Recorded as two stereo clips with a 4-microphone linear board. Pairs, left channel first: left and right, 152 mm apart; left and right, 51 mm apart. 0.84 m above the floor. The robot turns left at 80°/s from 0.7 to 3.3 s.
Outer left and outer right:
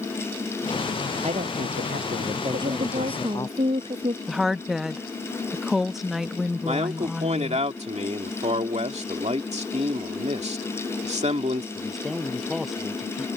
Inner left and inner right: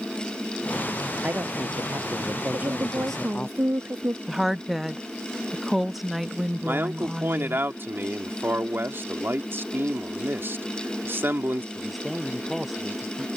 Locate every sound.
1.2 s a woman speaking: 40° right; by 3.5 s 155° left
2.5 s a woman speaking: 60° right; by 4.2 s 125° right
4.3 s a woman speaking: centre (ahead or behind)
6.7 s a man speaking: 45° right (ahead or behind)
11.8 s a man speaking: centre (ahead or behind)